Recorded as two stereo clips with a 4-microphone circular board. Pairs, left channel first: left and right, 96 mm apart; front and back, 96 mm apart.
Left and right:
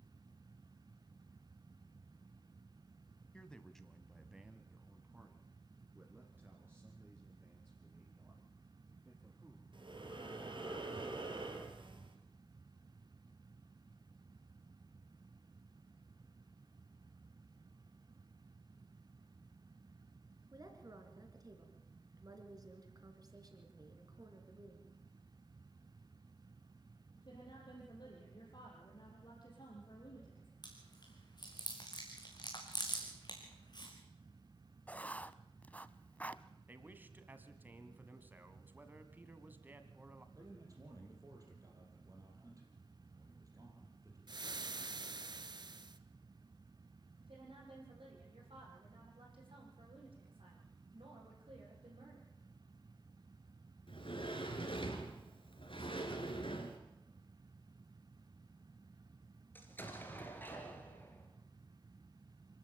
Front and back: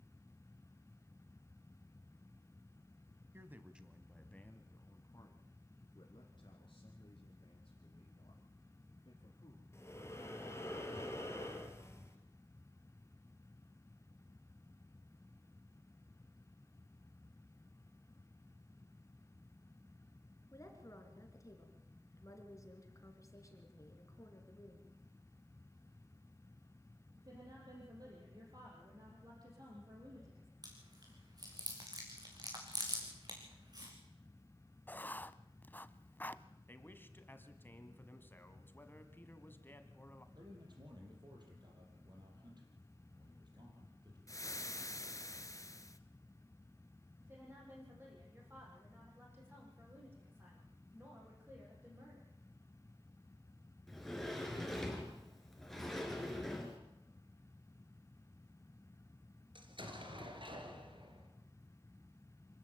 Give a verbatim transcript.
Here they were joined by a band of their own party, who had left town some days in advance for the army. But for who? We left Veronica at the table. Mother resumed her conversation with me in a corner of the room. If it had not been for Lydia, your father would not have left his home for a lunatic. They wished to ascertain for themselves whether Peter was dead or alive. Early the next morning, the forester got up and went out hunting. When he was gone, the If it had not been for Lydia, your father would not have left his home for a lunatic asylum, nor would Clear have been murdered.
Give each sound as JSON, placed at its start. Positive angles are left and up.
{"t": 3.3, "sound": "a man speaking", "azimuth_deg": 160, "distance_m": 1.1}
{"t": 9.7, "sound": "breathing", "azimuth_deg": -60, "distance_m": 2.0}
{"t": 20.5, "sound": "a woman speaking", "azimuth_deg": -50, "distance_m": 3.0}
{"t": 27.2, "sound": "a woman speaking", "azimuth_deg": 130, "distance_m": 4.5}
{"t": 30.6, "sound": "chewing", "azimuth_deg": 135, "distance_m": 4.0}
{"t": 34.9, "sound": "writing", "azimuth_deg": 40, "distance_m": 0.5}
{"t": 36.7, "sound": "a man speaking", "azimuth_deg": -40, "distance_m": 1.4}
{"t": 40.4, "sound": "a man speaking", "azimuth_deg": -140, "distance_m": 5.0}
{"t": 44.3, "sound": "frying", "azimuth_deg": -50, "distance_m": 0.8}
{"t": 47.2, "sound": "a woman speaking", "azimuth_deg": -115, "distance_m": 7.5}
{"t": 53.9, "sound": "a sliding door", "azimuth_deg": 85, "distance_m": 3.0}
{"t": 59.5, "sound": "an explosion", "azimuth_deg": 160, "distance_m": 2.0}